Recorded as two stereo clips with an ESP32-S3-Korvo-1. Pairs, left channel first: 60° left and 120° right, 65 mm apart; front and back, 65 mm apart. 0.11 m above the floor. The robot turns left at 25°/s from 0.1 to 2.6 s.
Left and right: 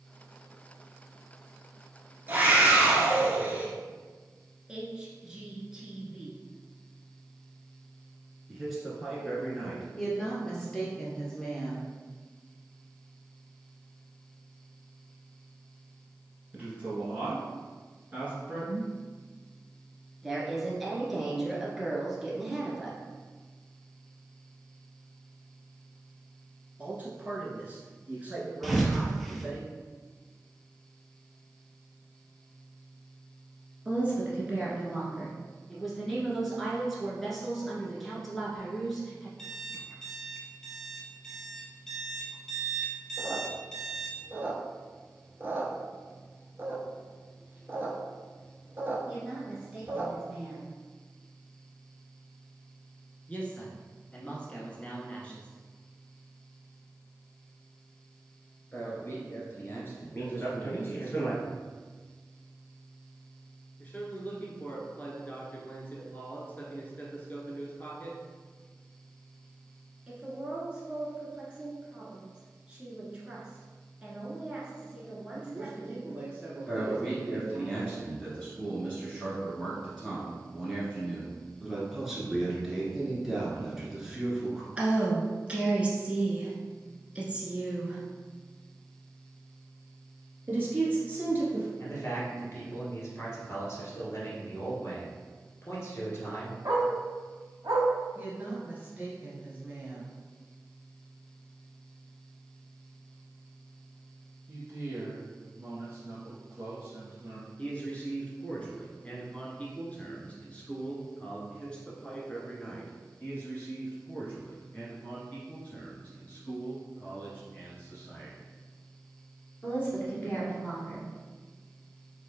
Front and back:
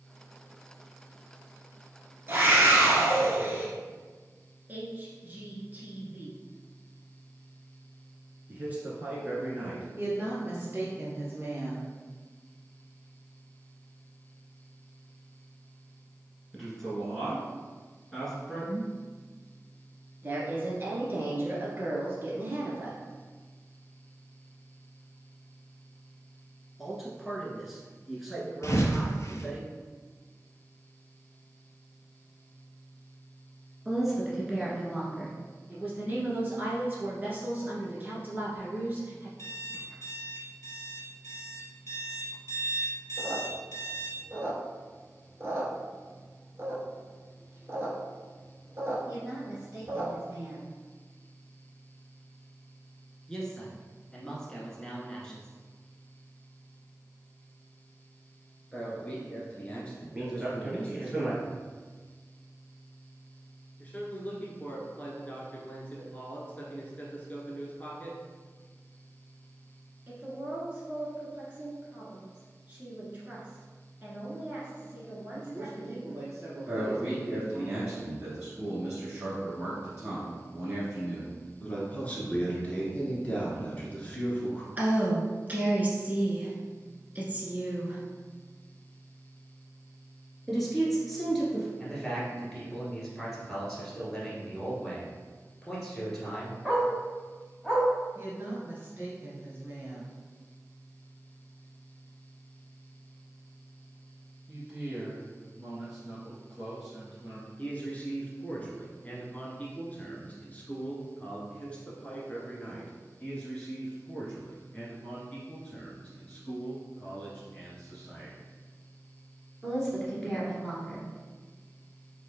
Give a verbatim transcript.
H G T V. He hits the pipe every night. He had not mistaken his man. It is the law? Asked Breton. There isn't any danger of girls getting ahead of us. All took part in this. The excitement runs high, don't you think? Elizabeth could bear it no longer. It was the name of those islets where vessels under the Count de la Pérouse had... He had not mistaken his man. Yes, son. And Moscow is now in ashes. Means that Doctor Dempsey has been left. You're certainly looking for it, replied the doctor, glancing at Paula, stuffing his stethoscope into his pocket. If the world was full of perplexing problems, she would trust and only ask to see the one step deeper. Like About a week after the accident at the school, Mister Sharp remarked to Tom one afternoon. Could I possibly entertain any doubt after the fearful... Oh, Gary C. It's you. The disputes soon took the... And the fact that the people in these parts of Hollis are still living in the old way points to a time... He had not mistaken his man. You dear. Mona snuggled close and murmured. He is received cordially and upon equal terms in school, college... He hits the pipe every night. He is received cordially and upon equal terms in school, college, and society. Elizabeth could bear it no longer.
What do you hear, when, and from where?
2.3 s a scream: 155° right, 1.2 m; by 3.7 s 165° right, 1.2 m
4.7 s a woman speaking: 175° left, 1.2 m
8.5 s a man speaking: 155° left, 1.2 m
10.0 s a woman speaking: 135° left, 1.7 m
16.5 s a man speaking: 85° right, 1.4 m
20.2 s a woman speaking: 155° left, 1.3 m
26.8 s a man speaking: 95° right, 1.1 m
28.6 s a thud: 30° right, 0.6 m
33.9 s a woman speaking: 100° right, 1.3 m
35.7 s a woman speaking: 150° left, 1.5 m
39.4 s an alarm clock: 25° right, 1.5 m
43.2 s a squeak: 160° right, 0.9 m
49.1 s a woman speaking: 145° left, 1.6 m
53.3 s a man speaking: 60° left, 1.1 m
58.7 s a man speaking: 55° left, 1.7 m
60.1 s a man speaking: 105° left, 1.4 m
63.8 s a man speaking: 35° left, 1.2 m
70.1 s a woman speaking: 175° right, 1.4 m
75.3 s a man speaking: 170° right, 1.4 m
76.7 s a man speaking: 135° left, 1.6 m
81.6 s a man speaking: 40° right, 1.3 m
84.8 s a woman speaking: 165° right, 1.1 m
90.5 s a woman speaking: 90° right, 1.8 m
91.8 s a man speaking: 85° left, 1.9 m
96.7 s a dog barking: 90° right, 1.9 m
98.2 s a woman speaking: 165° right, 1.7 m
104.5 s a man speaking: 100° right, 1.4 m
107.6 s a man speaking: 20° left, 1.2 m
111.5 s a man speaking: 20° left, 1.1 m
113.2 s a man speaking: 50° left, 1.9 m
119.6 s a woman speaking: 85° left, 1.9 m